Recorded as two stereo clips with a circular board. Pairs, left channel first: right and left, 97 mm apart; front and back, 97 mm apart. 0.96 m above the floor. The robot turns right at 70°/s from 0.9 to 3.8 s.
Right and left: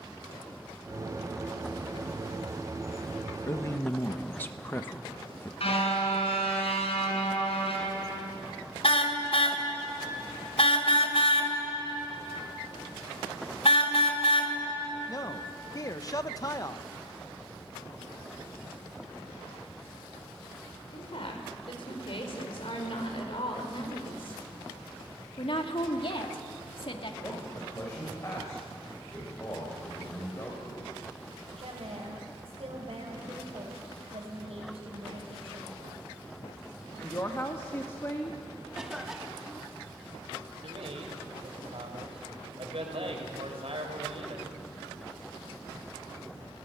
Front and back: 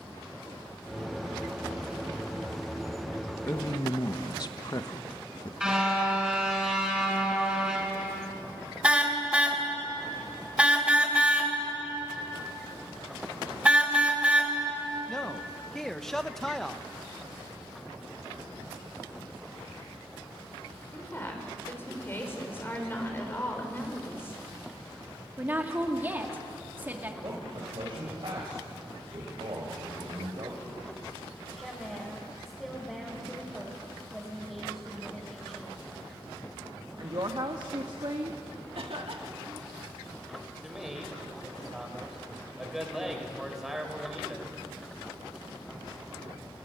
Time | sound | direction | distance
3.5 | a man speaking | 50° right | 1.0 m
5.6 | a car horn | 100° right | 5 m
8.8 | a car horn | 105° right | 2.5 m
15.1 | a man speaking | 85° right | 0.8 m
20.9 | a woman speaking | 70° right | 4 m
25.4 | a woman speaking | 110° right | 2 m
27.2 | a man speaking | 150° right | 4 m
31.5 | a woman speaking | 80° left | 4 m
37.0 | a woman speaking | 150° right | 1.4 m
38.8 | a cough | 175° left | 2.5 m
40.6 | a man speaking | 90° left | 4 m